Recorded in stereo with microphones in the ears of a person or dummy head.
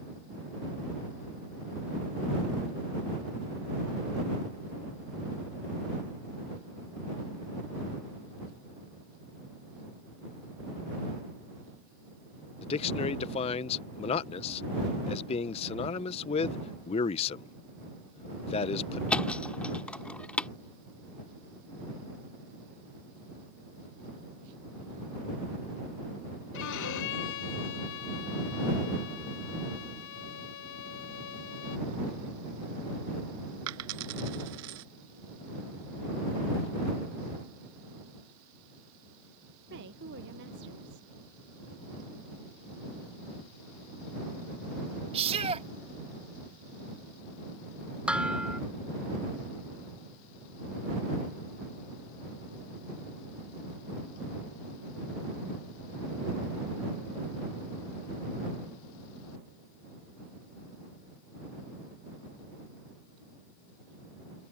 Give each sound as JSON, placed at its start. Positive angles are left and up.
{"t": 12.6, "sound": "a man speaking", "side_deg": 30}
{"t": 19.1, "sound": "a thud", "side_deg": 5}
{"t": 26.5, "sound": "a violin", "side_deg": 70}
{"t": 33.7, "sound": "a dropped coin", "side_deg": -70}
{"t": 39.7, "sound": "a woman speaking", "side_deg": -60}
{"t": 45.1, "sound": "a shout", "side_deg": -30}
{"t": 48.1, "sound": "dishes clattering", "side_deg": 0}